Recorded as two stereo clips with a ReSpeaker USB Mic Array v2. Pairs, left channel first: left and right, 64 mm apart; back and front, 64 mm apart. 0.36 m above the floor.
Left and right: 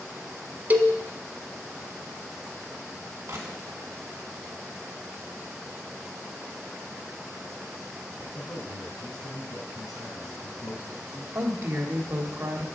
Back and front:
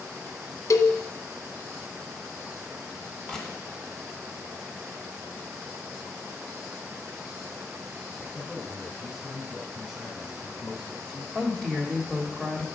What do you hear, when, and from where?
0.7 s a cowbell: 150° right, 0.6 m
3.3 s crushing: 105° right, 1.6 m
8.1 s a man speaking: 90° left, 2.5 m
11.3 s a woman speaking: 90° right, 1.2 m